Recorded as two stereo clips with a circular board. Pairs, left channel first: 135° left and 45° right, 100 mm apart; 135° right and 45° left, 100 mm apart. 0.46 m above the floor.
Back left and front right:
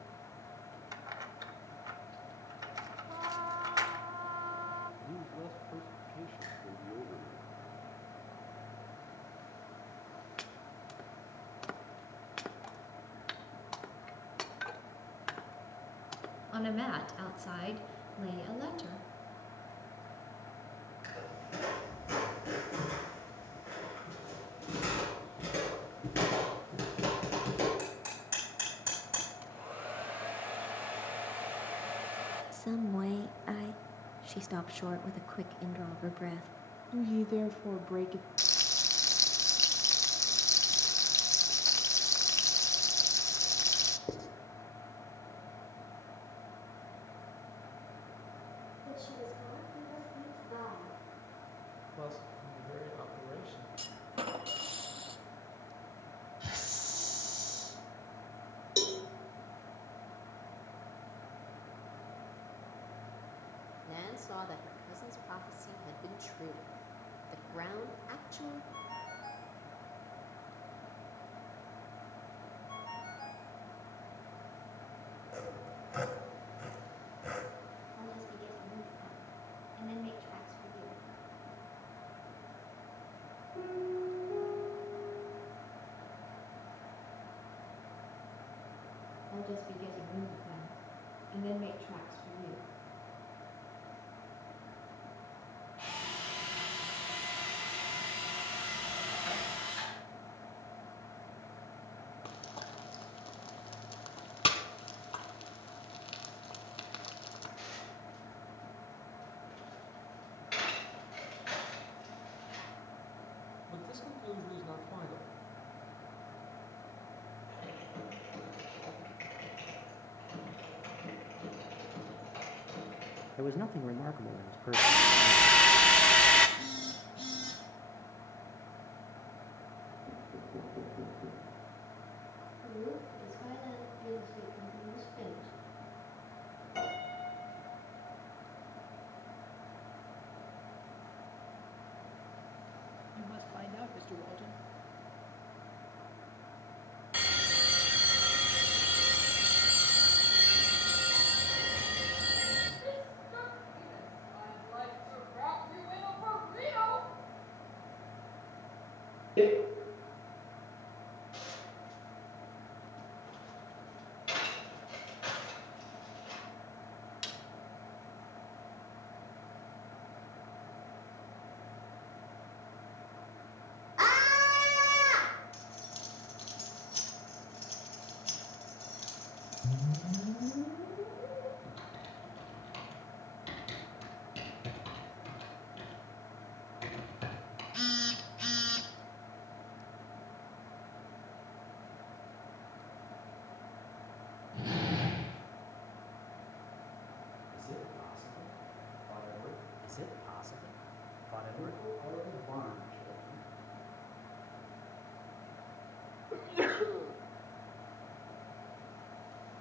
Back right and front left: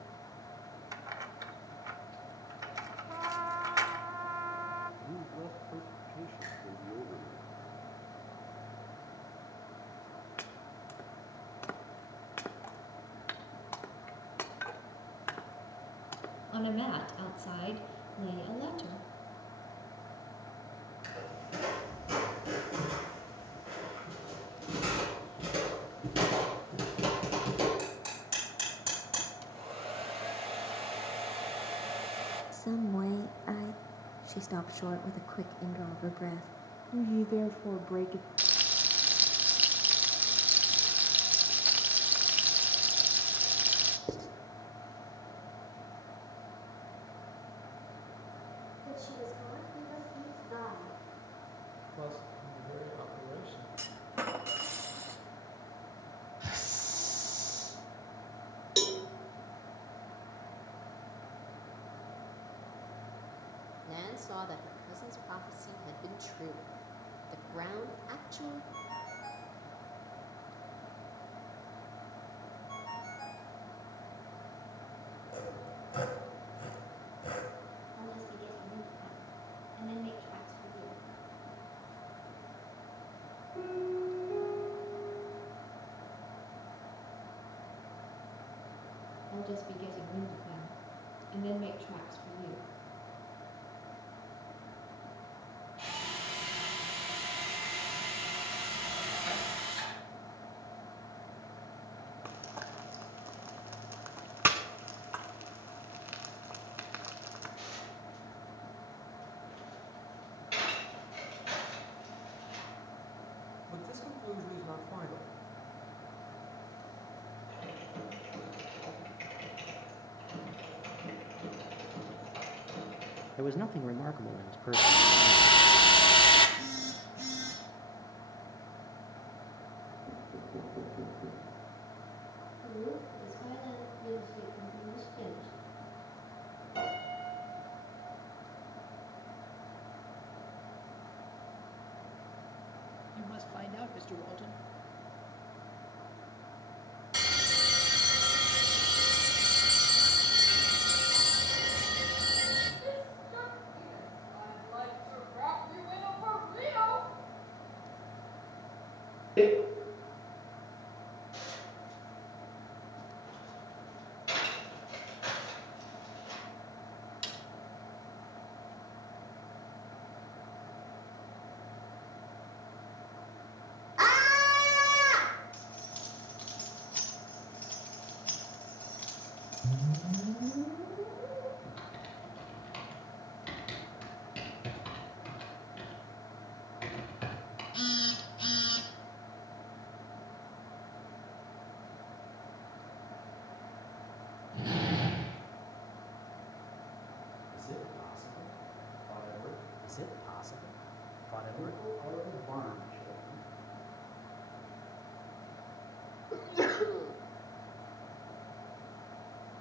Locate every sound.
0.9 s keys jangling: straight ahead, 0.6 m
3.1 s a trumpet: 15° right, 0.6 m
5.0 s a man speaking: 70° left, 0.9 m
6.4 s a finger snap: 90° left, 3.5 m
10.4 s chopping: 145° right, 0.7 m
16.5 s a woman speaking: 140° right, 2 m
21.0 s a squeak: 70° left, 5 m
27.8 s hammering: 20° left, 9.5 m
29.4 s a hair dryer: 30° left, 1.6 m
32.5 s a woman speaking: 140° right, 0.8 m
36.9 s a woman speaking: 120° right, 0.7 m
38.4 s frying: 105° left, 0.5 m
44.1 s writing: 90° left, 0.9 m
48.9 s a woman speaking: 95° left, 5 m
52.0 s a man speaking: 50° left, 1.6 m
53.8 s a clunk: 20° right, 0.8 m
56.4 s a hiss: straight ahead, 2.5 m
58.8 s a cowbell: 45° right, 1.4 m
63.9 s a woman speaking: 80° left, 1.1 m
68.7 s a ringtone: straight behind, 1.7 m
75.3 s sawing: 145° right, 2 m
78.0 s a woman speaking: 35° left, 5 m
83.5 s a piano: 160° left, 4.5 m
89.3 s a woman speaking: 155° right, 6 m
95.8 s a drill: 65° left, 4 m
102.2 s frying: 115° left, 1.2 m
107.6 s dishes clattering: 50° left, 6 m
113.7 s a man speaking: 105° left, 2 m
117.5 s typing on a keyboard: 70° left, 5 m
123.4 s a man speaking: 165° left, 0.8 m
124.7 s a drill: 145° right, 1.1 m
126.6 s a phone buzzing: 110° left, 3.5 m
130.1 s knocking: 45° left, 3 m
132.6 s a woman speaking: 150° right, 3 m
136.8 s a piano: 170° right, 5.5 m
143.2 s a man speaking: 70° right, 0.9 m
147.1 s a bell: 20° left, 1.8 m
152.8 s a shout: 70° left, 2 m
159.4 s a door slam: 140° left, 3.5 m
161.3 s dishes clattering: 175° left, 7 m
167.2 s a snare drum: 40° left, 1.9 m
174.0 s a scream: straight ahead, 1.1 m
175.5 s keys jangling: 150° left, 2.5 m
179.6 s a whoosh: 115° left, 0.5 m
181.7 s typing on a keyboard: 145° left, 3.5 m
187.7 s a phone buzzing: 145° right, 1.5 m
194.5 s a door slam: 5° left, 5 m
197.5 s a man speaking: 165° left, 3 m
199.8 s a man speaking: 95° right, 1.3 m
201.5 s a man speaking: 105° left, 3.5 m
206.3 s a sneeze: 105° right, 1.1 m